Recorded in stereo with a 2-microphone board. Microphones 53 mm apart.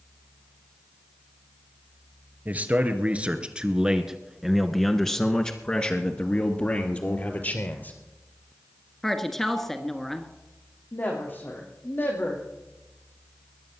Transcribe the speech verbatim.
They've started research too late, and they'll be under so much pressure that the real brains won't have a chance. Hard to tell, said Nora. Never, sir. Never.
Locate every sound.
2.5 s a man speaking: 35° right (ahead or behind), 1.9 m; by 8.0 s 40° left (ahead or behind), 2.5 m
9.0 s a woman speaking: 5° left (ahead or behind), 1.5 m
10.9 s a woman speaking: 40° left (ahead or behind), 5 m